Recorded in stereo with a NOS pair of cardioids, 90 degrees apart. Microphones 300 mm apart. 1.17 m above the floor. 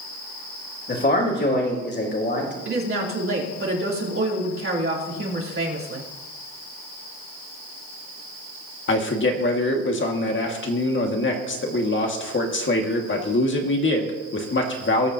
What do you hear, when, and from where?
0.9 s a man speaking: 35° left, 3.5 m
2.6 s a woman speaking: 45° right, 3 m
8.9 s a man speaking: 40° left, 2 m